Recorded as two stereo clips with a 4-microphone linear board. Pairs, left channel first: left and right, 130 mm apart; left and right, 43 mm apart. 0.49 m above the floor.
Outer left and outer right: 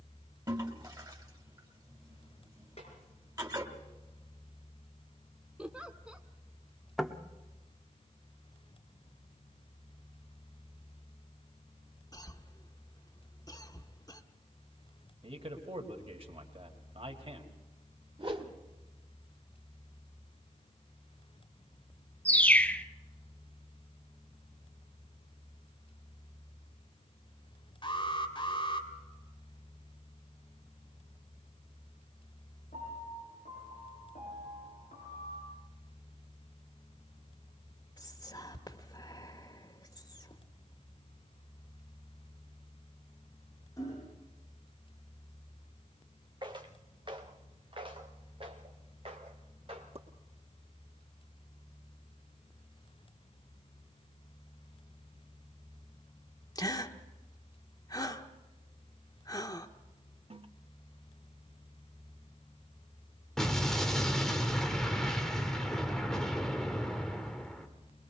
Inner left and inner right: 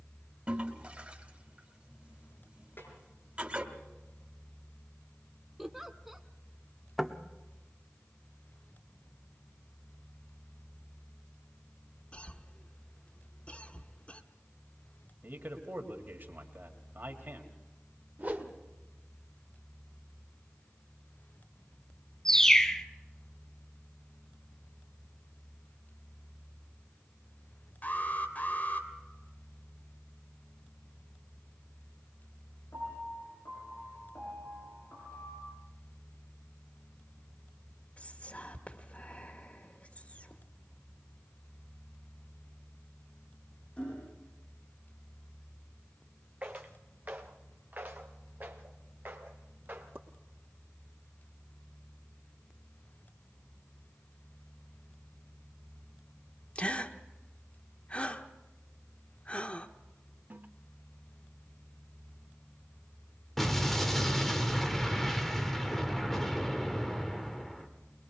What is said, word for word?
You could afford litigation like that. I can't.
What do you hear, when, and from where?
0.5 s a toilet flushing: 30° right (ahead or behind), 1.9 m
2.8 s a snare drum: 50° left (ahead or behind), 6 m
5.6 s a giggle: 10° right (ahead or behind), 1.2 m
7.0 s knocking: centre (ahead or behind), 1.0 m
12.1 s a cough: 30° left (ahead or behind), 1.3 m
15.2 s a man speaking: 50° right (ahead or behind), 2.5 m
18.2 s a whoosh: 45° right (ahead or behind), 1.8 m
22.2 s a bird: 10° left (ahead or behind), 0.8 m
27.8 s an alarm: 40° left (ahead or behind), 2.5 m
32.7 s a piano: 85° left, 6 m
38.0 s whispering: 35° left (ahead or behind), 1.2 m
43.8 s hammering: 25° left (ahead or behind), 5.5 m
46.4 s footsteps: 35° right (ahead or behind), 1.8 m; by 49.9 s 45° right (ahead or behind), 3.5 m
50.0 s a pop: 55° right (ahead or behind), 2.5 m
56.5 s a gasp: 30° left (ahead or behind), 1.1 m
60.3 s a toilet flushing: 45° right (ahead or behind), 0.6 m
63.4 s an explosion: 5° left (ahead or behind), 1.7 m